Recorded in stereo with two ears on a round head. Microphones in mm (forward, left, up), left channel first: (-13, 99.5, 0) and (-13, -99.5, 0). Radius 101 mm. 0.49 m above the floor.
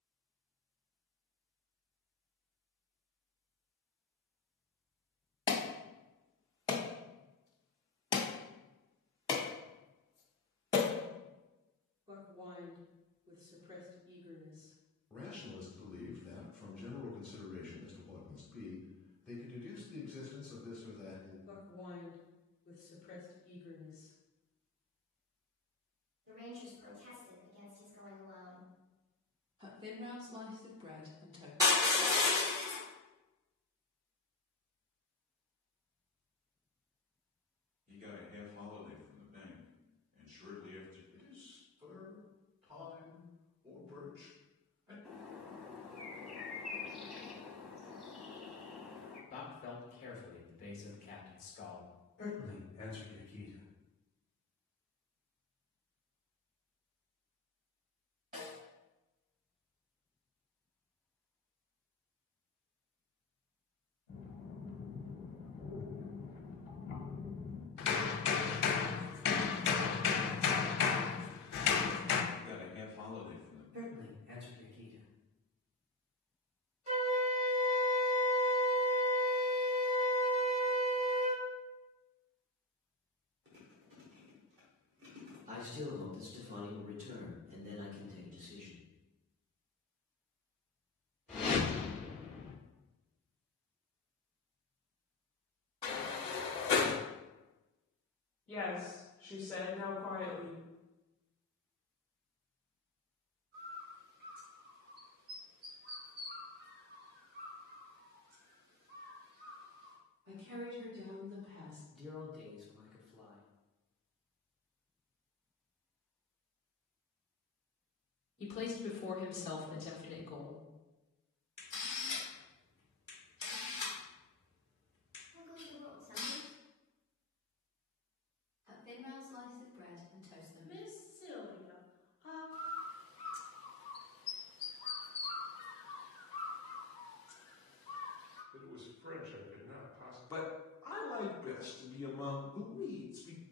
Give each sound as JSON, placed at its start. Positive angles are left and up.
{"t": 5.5, "sound": "an alarm", "side_deg": 20, "distance_m": 0.6}
{"t": 12.1, "sound": "a woman speaking", "side_deg": -20, "distance_m": 1.0}
{"t": 15.1, "sound": "a man speaking", "side_deg": 5, "distance_m": 1.3}
{"t": 21.5, "sound": "a woman speaking", "side_deg": 40, "distance_m": 1.7}
{"t": 26.3, "sound": "a woman speaking", "side_deg": -50, "distance_m": 1.5}
{"t": 29.6, "sound": "a woman speaking", "side_deg": -25, "distance_m": 0.7}
{"t": 31.6, "sound": "crushing", "side_deg": -15, "distance_m": 1.2}
{"t": 37.9, "sound": "a man speaking", "side_deg": -35, "distance_m": 1.4}
{"t": 41.1, "sound": "a man speaking", "side_deg": -25, "distance_m": 1.7}
{"t": 45.0, "sound": "a bird", "side_deg": -5, "distance_m": 0.6}
{"t": 49.3, "sound": "a man speaking", "side_deg": 35, "distance_m": 1.2}
{"t": 52.2, "sound": "a man speaking", "side_deg": 30, "distance_m": 1.6}
{"t": 58.3, "sound": "a snare drum", "side_deg": -35, "distance_m": 1.1}
{"t": 64.1, "sound": "breathing", "side_deg": 40, "distance_m": 1.3}
{"t": 67.8, "sound": "hammering", "side_deg": 50, "distance_m": 0.6}
{"t": 72.3, "sound": "a man speaking", "side_deg": -25, "distance_m": 1.5}
{"t": 73.7, "sound": "a man speaking", "side_deg": -50, "distance_m": 1.6}
{"t": 76.9, "sound": "a flute", "side_deg": -35, "distance_m": 0.5}
{"t": 83.5, "sound": "chewing", "side_deg": -55, "distance_m": 1.4}
{"t": 85.5, "sound": "a man speaking", "side_deg": -35, "distance_m": 0.9}
{"t": 91.3, "sound": "a whoosh", "side_deg": 5, "distance_m": 1.3}
{"t": 95.8, "sound": "a sliding door", "side_deg": 30, "distance_m": 1.2}
{"t": 98.5, "sound": "a woman speaking", "side_deg": 5, "distance_m": 1.0}
{"t": 103.5, "sound": "a bird", "side_deg": -45, "distance_m": 0.7}
{"t": 110.3, "sound": "a woman speaking", "side_deg": -50, "distance_m": 1.1}
{"t": 111.9, "sound": "a man speaking", "side_deg": 0, "distance_m": 0.8}
{"t": 118.4, "sound": "a woman speaking", "side_deg": 30, "distance_m": 1.1}
{"t": 121.6, "sound": "a camera shutter", "side_deg": 20, "distance_m": 1.6}
{"t": 125.3, "sound": "a woman speaking", "side_deg": -35, "distance_m": 2.0}
{"t": 128.7, "sound": "a woman speaking", "side_deg": -15, "distance_m": 1.6}
{"t": 130.6, "sound": "a woman speaking", "side_deg": 35, "distance_m": 1.1}
{"t": 132.5, "sound": "a bird", "side_deg": 25, "distance_m": 0.6}
{"t": 138.5, "sound": "a man speaking", "side_deg": -45, "distance_m": 0.9}
{"t": 140.3, "sound": "a man speaking", "side_deg": 15, "distance_m": 0.9}